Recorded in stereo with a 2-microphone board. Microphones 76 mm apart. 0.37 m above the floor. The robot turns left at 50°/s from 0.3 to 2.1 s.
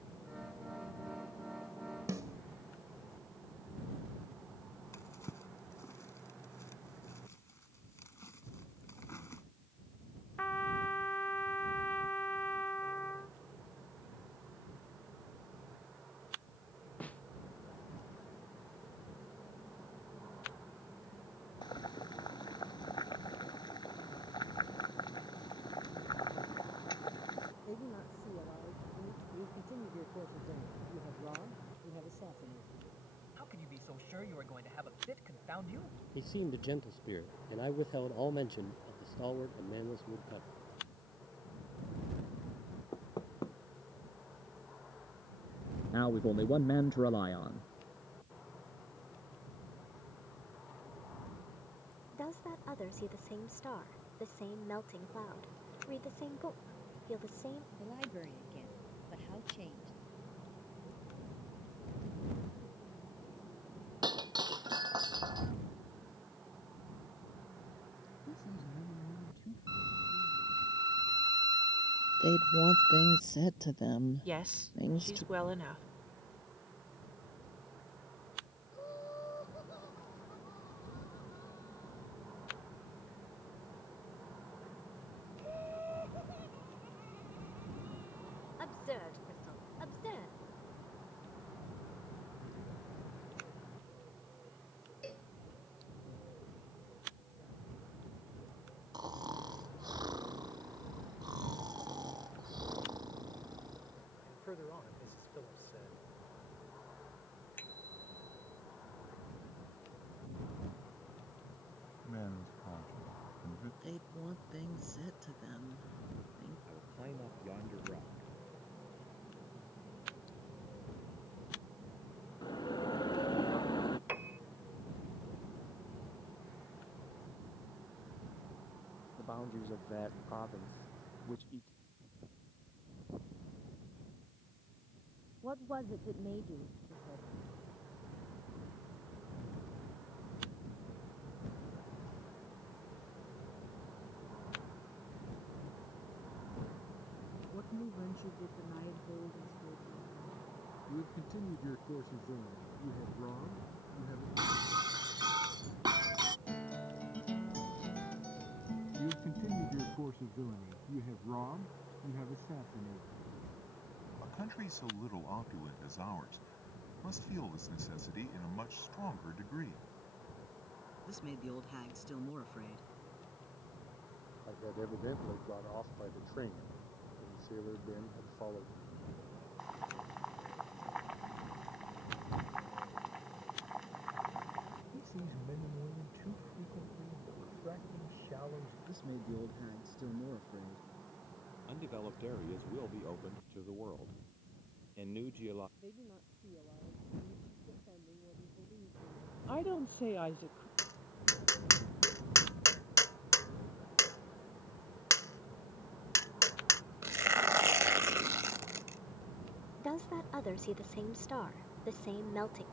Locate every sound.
2.1 s a snare drum: 50° right (ahead or behind)
4.9 s a drawer: 40° left (ahead or behind)
10.4 s a trumpet: 20° left (ahead or behind)
17.0 s a snare drum: 20° left (ahead or behind)
21.6 s boiling: 80° left
27.6 s a woman speaking: 45° left (ahead or behind)
29.3 s a man speaking: 40° right (ahead or behind)
33.4 s a man speaking: 35° right (ahead or behind)
36.1 s a man speaking: 70° left (ahead or behind)
42.9 s knocking: 60° left (ahead or behind)
45.9 s a man speaking: 60° left (ahead or behind)
52.1 s a woman speaking: 30° left (ahead or behind)
57.8 s a woman speaking: centre (ahead or behind)
64.0 s breaking glass: 70° right (ahead or behind)
68.3 s a man speaking: 60° left (ahead or behind)
69.7 s a violin: 60° right (ahead or behind)
72.2 s a woman speaking: 70° left (ahead or behind)
74.2 s a woman speaking: 20° right (ahead or behind)
78.7 s laughter: 45° left (ahead or behind)
85.4 s laughter: 25° right (ahead or behind)
88.6 s a woman speaking: 20° left (ahead or behind)
95.0 s a cowbell: 15° left (ahead or behind)
98.9 s snoring: 65° right (ahead or behind)
104.2 s a man speaking: 25° left (ahead or behind)
107.6 s a bicycle bell: 25° left (ahead or behind)
112.0 s a man speaking: 40° left (ahead or behind)
113.8 s a woman speaking: 5° right (ahead or behind)
116.7 s a man speaking: 20° right (ahead or behind)
122.4 s a bell: 70° left (ahead or behind)
124.1 s a piano: 25° right (ahead or behind)
129.2 s a man speaking: 25° left (ahead or behind)
131.8 s breathing: 70° right (ahead or behind)
135.4 s a woman speaking: 25° right (ahead or behind)
147.5 s a woman speaking: 40° left (ahead or behind)
150.9 s a man speaking: 55° left (ahead or behind)
154.4 s breaking glass: 75° right (ahead or behind)
156.5 s a guitar: 20° left (ahead or behind)
159.0 s a man speaking: 35° right (ahead or behind)
164.2 s a man speaking: 40° left (ahead or behind)
171.1 s a man speaking: centre (ahead or behind)
174.5 s a man speaking: 50° left (ahead or behind)
179.6 s boiling: 5° right (ahead or behind)
184.9 s a man speaking: 45° right (ahead or behind)
188.9 s a man speaking: 80° right
191.7 s a man speaking: 30° right (ahead or behind)
195.8 s a woman speaking: 25° right (ahead or behind)
199.5 s a woman speaking: 20° left (ahead or behind)
200.8 s tapping: 45° left (ahead or behind)
207.0 s tearing paper: 40° right (ahead or behind)
209.8 s a woman speaking: 15° left (ahead or behind)